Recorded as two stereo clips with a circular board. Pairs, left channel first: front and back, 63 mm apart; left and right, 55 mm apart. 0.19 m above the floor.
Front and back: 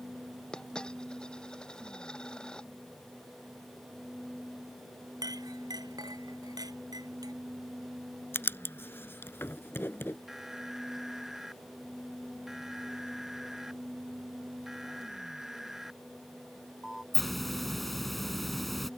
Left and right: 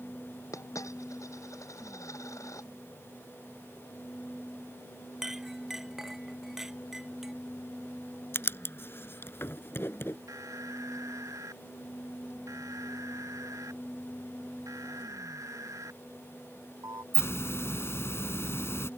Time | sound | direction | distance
0.5 | a dropped coin | 75° left | ?
5.2 | a clink | 170° right | ?
8.3 | writing | 50° left | ?
10.3 | an alarm | 95° right | ?
17.1 | a hiss | 85° left | ?